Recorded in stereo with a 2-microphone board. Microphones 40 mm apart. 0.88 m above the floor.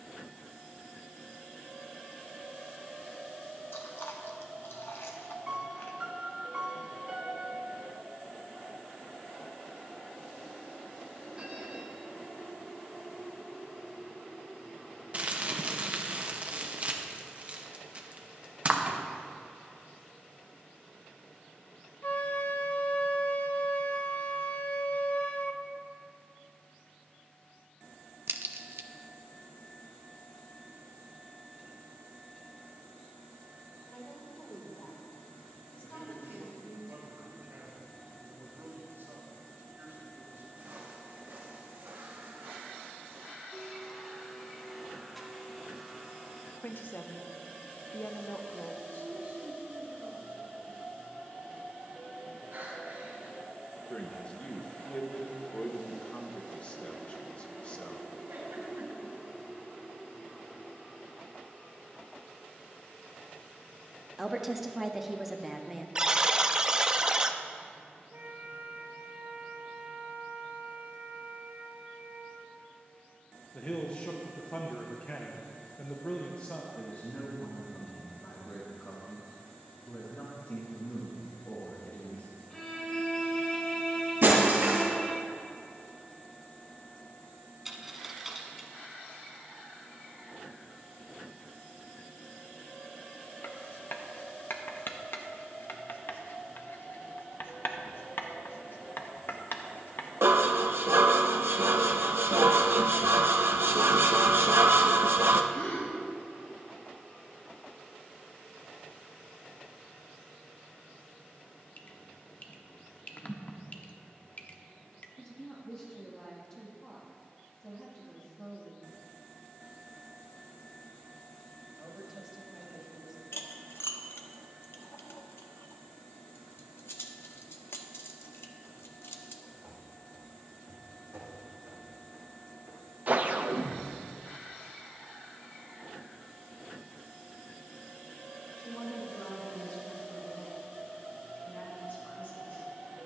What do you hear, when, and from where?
3.7 s chewing: 70° left (ahead or behind), 0.9 m
5.5 s a piano: 25° right (ahead or behind), 1.1 m
11.4 s a bell: 20° right (ahead or behind), 3.5 m
15.1 s crumpling: 35° right (ahead or behind), 0.9 m
22.0 s a flute: 45° left (ahead or behind), 0.7 m
28.3 s a crack: 70° right (ahead or behind), 0.6 m
33.9 s a woman speaking: 55° left (ahead or behind), 2.5 m
35.8 s a man speaking: 75° right (ahead or behind), 3.5 m
40.5 s footsteps: 80° right, 4.5 m; by 43.3 s 70° right (ahead or behind), 2.5 m
43.5 s a blender: 5° left (ahead or behind), 1.6 m
46.6 s a woman speaking: 55° left (ahead or behind), 0.9 m
49.0 s a woman speaking: 45° right (ahead or behind), 3 m
52.5 s breathing: 60° right (ahead or behind), 3.5 m
53.9 s a man speaking: 30° left (ahead or behind), 0.9 m
58.3 s a giggle: 85° right, 3.5 m
64.2 s a woman speaking: 5° right (ahead or behind), 0.9 m
66.0 s a buzzer: 20° right (ahead or behind), 0.5 m
68.1 s a flute: 65° right (ahead or behind), 2.5 m
73.5 s a man speaking: 35° left (ahead or behind), 0.9 m
76.8 s a man speaking: 60° left (ahead or behind), 2 m
82.5 s a violin: 20° left (ahead or behind), 2 m
84.2 s breaking glass: 65° right (ahead or behind), 3.5 m
87.7 s a dropped coin: 5° right (ahead or behind), 1.1 m
93.4 s writing: 60° left (ahead or behind), 0.7 m
100.2 s dishes clattering: 75° right (ahead or behind), 0.6 m
105.5 s a gasp: 55° left (ahead or behind), 2.0 m
111.8 s dripping: 45° left (ahead or behind), 0.7 m
115.2 s a woman speaking: 20° left (ahead or behind), 2 m
121.8 s a woman speaking: 15° right (ahead or behind), 2 m
123.3 s cutlery clinking: 85° left, 0.8 m
129.6 s running footsteps: 50° right (ahead or behind), 2 m; by 132.8 s 80° right, 4.5 m
133.1 s a whoosh: 45° right (ahead or behind), 0.6 m
138.6 s a woman speaking: 55° left (ahead or behind), 4 m